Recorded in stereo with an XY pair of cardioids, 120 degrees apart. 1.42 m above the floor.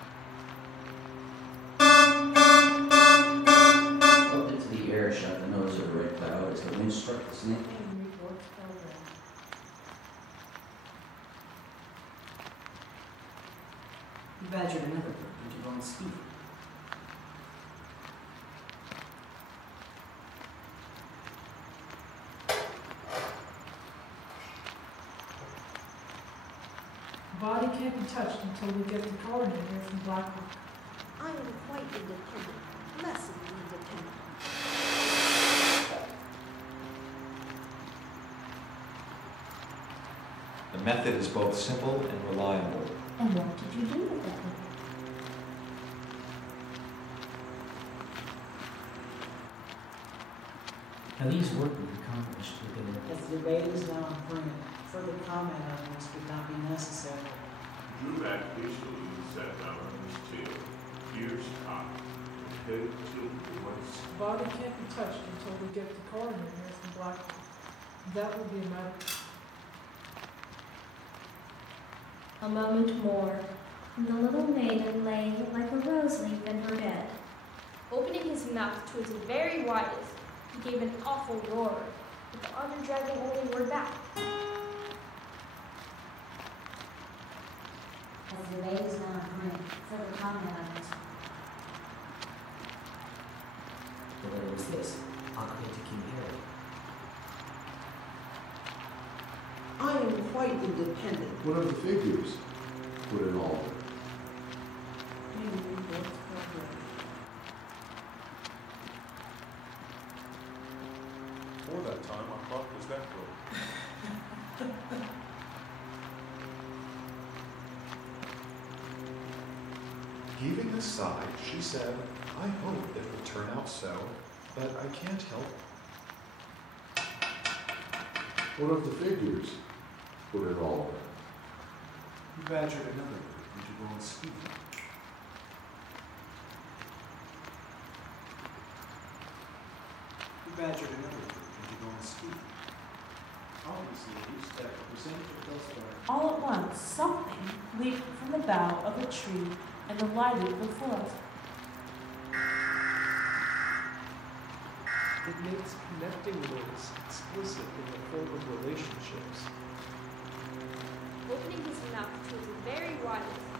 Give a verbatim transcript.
Up into the air, shot the nose of a red cloud as the wind struck the snake. He badgered another bird into going speaking. The body can't be touched until we get the coroner here from Blackhawk. I am quite independent, blessedly independent. The method is both simple and reliable. And what did you do with that method? Now these work will be accomplished within the... As the debate is now occurring, further comment on this would not be necessary. Drew back hastily and sat down on his tail, ears cocked, and head tilted to one side. The body can't be touched until we get the coroner here from Blackhawk. That will be a matter. A moment more, and the little maiden lay like a rose leaf in her bed. Opening his mouth to its very widest, he gave an awful roar, with the other dragging only word back. As the debate is now occurring, further comment on it. The letter was this, Acre to King Harry. I am quite independent. One of the figures put it all. Before that time, our clock was that close. Heaving a sigh, she said, I hope it will turn out so, but I can't help it. One of the figures put it all. He badgered another bird into going speaking. He badgered another bird into going speaking. Obviously, he stepped presented to Dustbar. All at once, something leaped from the bough of a tree and alighted before us. It makes connecting words explicit in the form of relationships. Opening his mouth to its very widest,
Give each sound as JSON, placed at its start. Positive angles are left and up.
{"t": 1.8, "sound": "an alarm", "azimuth_deg": 35, "distance_m": 0.7}
{"t": 4.3, "sound": "a man speaking", "azimuth_deg": -70, "distance_m": 1.3}
{"t": 7.6, "sound": "a woman speaking", "azimuth_deg": 50, "distance_m": 0.9}
{"t": 14.4, "sound": "a man speaking", "azimuth_deg": -65, "distance_m": 1.3}
{"t": 22.5, "sound": "a clink", "azimuth_deg": 45, "distance_m": 1.0}
{"t": 27.3, "sound": "a woman speaking", "azimuth_deg": 45, "distance_m": 1.1}
{"t": 31.2, "sound": "a woman speaking", "azimuth_deg": 10, "distance_m": 0.5}
{"t": 34.4, "sound": "a hair dryer", "azimuth_deg": -20, "distance_m": 0.6}
{"t": 35.9, "sound": "a pop", "azimuth_deg": -70, "distance_m": 1.2}
{"t": 40.7, "sound": "a man speaking", "azimuth_deg": 10, "distance_m": 0.7}
{"t": 43.2, "sound": "a woman speaking", "azimuth_deg": -20, "distance_m": 0.7}
{"t": 51.2, "sound": "a man speaking", "azimuth_deg": 45, "distance_m": 1.0}
{"t": 53.1, "sound": "a woman speaking", "azimuth_deg": 50, "distance_m": 0.9}
{"t": 57.9, "sound": "a man speaking", "azimuth_deg": -70, "distance_m": 1.3}
{"t": 64.1, "sound": "a woman speaking", "azimuth_deg": -40, "distance_m": 0.6}
{"t": 69.0, "sound": "a camera shutter", "azimuth_deg": -15, "distance_m": 0.6}
{"t": 72.4, "sound": "a woman speaking", "azimuth_deg": 60, "distance_m": 0.6}
{"t": 77.9, "sound": "a woman speaking", "azimuth_deg": 5, "distance_m": 0.7}
{"t": 84.2, "sound": "a guitar", "azimuth_deg": 45, "distance_m": 0.8}
{"t": 88.3, "sound": "a woman speaking", "azimuth_deg": -70, "distance_m": 1.3}
{"t": 94.2, "sound": "a man speaking", "azimuth_deg": 40, "distance_m": 1.0}
{"t": 99.8, "sound": "a woman speaking", "azimuth_deg": 60, "distance_m": 0.8}
{"t": 101.4, "sound": "a man speaking", "azimuth_deg": -60, "distance_m": 1.1}
{"t": 105.3, "sound": "a woman speaking", "azimuth_deg": 65, "distance_m": 0.5}
{"t": 111.7, "sound": "a man speaking", "azimuth_deg": -10, "distance_m": 0.6}
{"t": 113.5, "sound": "a giggle", "azimuth_deg": 60, "distance_m": 0.7}
{"t": 120.4, "sound": "a man speaking", "azimuth_deg": -60, "distance_m": 0.7}
{"t": 127.0, "sound": "ticking", "azimuth_deg": -30, "distance_m": 0.6}
{"t": 128.6, "sound": "a man speaking", "azimuth_deg": -65, "distance_m": 0.8}
{"t": 132.4, "sound": "a man speaking", "azimuth_deg": -70, "distance_m": 1.1}
{"t": 134.7, "sound": "a finger snap", "azimuth_deg": -65, "distance_m": 0.7}
{"t": 140.4, "sound": "a man speaking", "azimuth_deg": 65, "distance_m": 0.6}
{"t": 143.6, "sound": "a man speaking", "azimuth_deg": -70, "distance_m": 1.3}
{"t": 146.1, "sound": "a woman speaking", "azimuth_deg": -5, "distance_m": 0.7}
{"t": 152.3, "sound": "an alarm", "azimuth_deg": -65, "distance_m": 1.1}
{"t": 155.3, "sound": "a man speaking", "azimuth_deg": -30, "distance_m": 0.5}
{"t": 161.3, "sound": "a woman speaking", "azimuth_deg": -35, "distance_m": 0.5}